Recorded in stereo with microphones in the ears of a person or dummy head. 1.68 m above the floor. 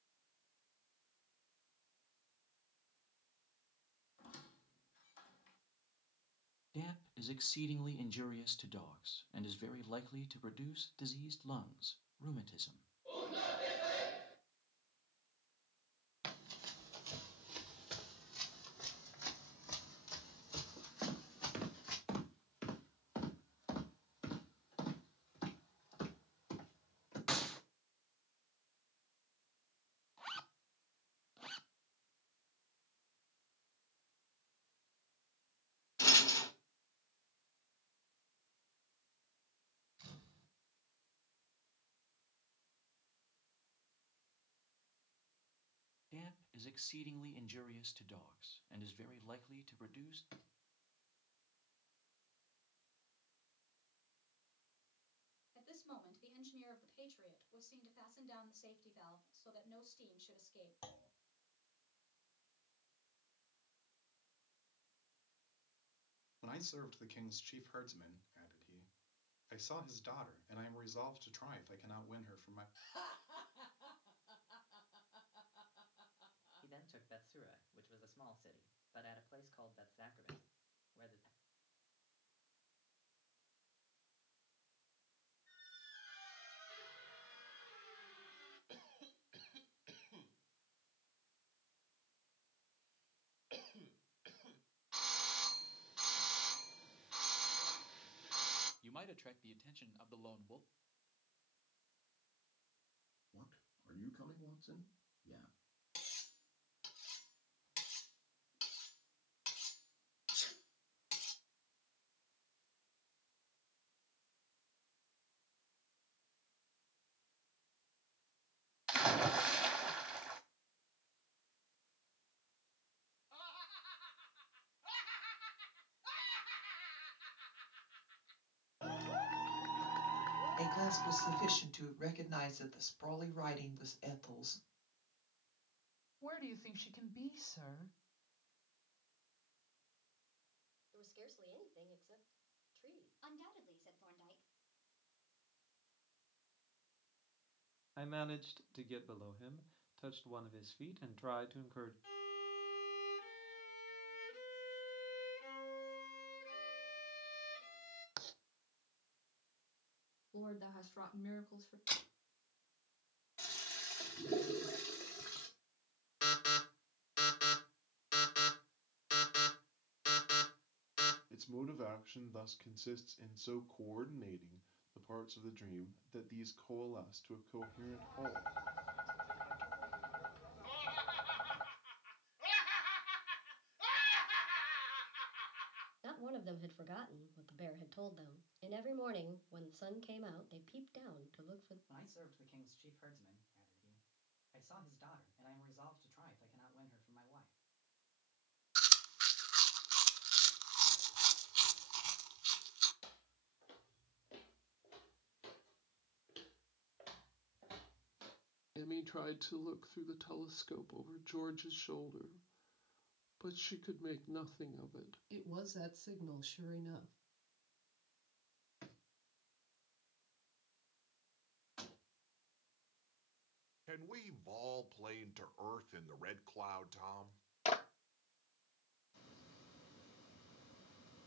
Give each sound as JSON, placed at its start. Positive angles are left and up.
{"t": 4.2, "sound": "a squeak", "side_deg": 40, "distance_m": 0.9}
{"t": 6.7, "sound": "a man speaking", "side_deg": 25, "distance_m": 1.0}
{"t": 13.1, "sound": "a shout", "side_deg": 10, "distance_m": 3.5}
{"t": 16.2, "sound": "running footsteps", "side_deg": -30, "distance_m": 2.0}
{"t": 21.0, "sound": "footsteps", "side_deg": -15, "distance_m": 2.5}
{"t": 27.3, "sound": "a gunshot", "side_deg": 0, "distance_m": 0.7}
{"t": 30.2, "sound": "a zipper", "side_deg": 0, "distance_m": 0.5}
{"t": 36.0, "sound": "a rattle", "side_deg": 15, "distance_m": 0.7}
{"t": 40.0, "sound": "a camera shutter", "side_deg": -25, "distance_m": 2.5}
{"t": 46.1, "sound": "a man speaking", "side_deg": 5, "distance_m": 1.2}
{"t": 50.3, "sound": "a drawer", "side_deg": 25, "distance_m": 0.9}
{"t": 55.5, "sound": "a woman speaking", "side_deg": 55, "distance_m": 3.0}
{"t": 60.8, "sound": "a clunk", "side_deg": 25, "distance_m": 0.7}
{"t": 66.4, "sound": "a man speaking", "side_deg": 60, "distance_m": 1.3}
{"t": 72.8, "sound": "laughter", "side_deg": 20, "distance_m": 1.6}
{"t": 76.6, "sound": "a man speaking", "side_deg": 25, "distance_m": 1.9}
{"t": 80.3, "sound": "a drawer", "side_deg": 5, "distance_m": 1.6}
{"t": 85.5, "sound": "a squeak", "side_deg": 15, "distance_m": 4.0}
{"t": 88.7, "sound": "a cough", "side_deg": -50, "distance_m": 1.3}
{"t": 94.9, "sound": "a doorbell", "side_deg": -5, "distance_m": 0.7}
{"t": 98.8, "sound": "a man speaking", "side_deg": 5, "distance_m": 0.9}
{"t": 103.3, "sound": "a man speaking", "side_deg": 65, "distance_m": 3.0}
{"t": 106.0, "sound": "cutlery clinking", "side_deg": 40, "distance_m": 1.6}
{"t": 110.3, "sound": "a sneeze", "side_deg": 50, "distance_m": 3.0}
{"t": 118.9, "sound": "a splash", "side_deg": -5, "distance_m": 0.8}
{"t": 123.3, "sound": "laughter", "side_deg": 25, "distance_m": 4.0}
{"t": 128.8, "sound": "a clap", "side_deg": 15, "distance_m": 0.9}
{"t": 130.6, "sound": "a woman speaking", "side_deg": 50, "distance_m": 3.5}
{"t": 136.2, "sound": "a woman speaking", "side_deg": 20, "distance_m": 0.9}
{"t": 140.9, "sound": "a woman speaking", "side_deg": -25, "distance_m": 2.5}
{"t": 143.2, "sound": "a woman speaking", "side_deg": 35, "distance_m": 3.5}
{"t": 148.0, "sound": "a man speaking", "side_deg": -5, "distance_m": 0.9}
{"t": 152.0, "sound": "a violin", "side_deg": 45, "distance_m": 1.0}
{"t": 158.2, "sound": "writing", "side_deg": -65, "distance_m": 0.5}
{"t": 160.3, "sound": "a woman speaking", "side_deg": 60, "distance_m": 1.4}
{"t": 161.9, "sound": "a camera shutter", "side_deg": 15, "distance_m": 3.5}
{"t": 163.4, "sound": "a toilet flushing", "side_deg": 10, "distance_m": 1.4}
{"t": 166.2, "sound": "an alarm", "side_deg": 50, "distance_m": 2.5}
{"t": 171.3, "sound": "a man speaking", "side_deg": -10, "distance_m": 0.9}
{"t": 177.6, "sound": "tapping", "side_deg": 40, "distance_m": 5.0}
{"t": 180.6, "sound": "laughter", "side_deg": 50, "distance_m": 2.5}
{"t": 186.0, "sound": "a woman speaking", "side_deg": -35, "distance_m": 1.8}
{"t": 191.9, "sound": "a man speaking", "side_deg": 20, "distance_m": 2.5}
{"t": 198.8, "sound": "chewing", "side_deg": -70, "distance_m": 0.6}
{"t": 203.0, "sound": "footsteps", "side_deg": 50, "distance_m": 2.5}
{"t": 208.8, "sound": "a woman speaking", "side_deg": 20, "distance_m": 0.5}
{"t": 215.3, "sound": "a woman speaking", "side_deg": -60, "distance_m": 1.0}
{"t": 218.8, "sound": "a drawer", "side_deg": 15, "distance_m": 0.9}
{"t": 221.8, "sound": "a pop", "side_deg": 0, "distance_m": 1.9}
{"t": 223.9, "sound": "a man speaking", "side_deg": -35, "distance_m": 0.6}
{"t": 227.7, "sound": "a clap", "side_deg": 35, "distance_m": 0.6}
{"t": 229.1, "sound": "a hiss", "side_deg": 60, "distance_m": 3.5}